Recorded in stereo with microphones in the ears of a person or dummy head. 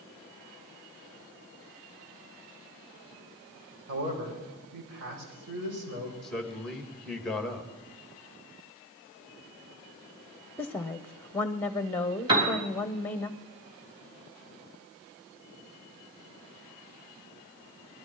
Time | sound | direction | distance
3.9 | a man speaking | 60° right (ahead or behind) | 5.5 m
6.2 | a man speaking | centre (ahead or behind) | 2 m
10.6 | a woman speaking | 10° left (ahead or behind) | 0.7 m
12.3 | a piano | 30° right (ahead or behind) | 3.5 m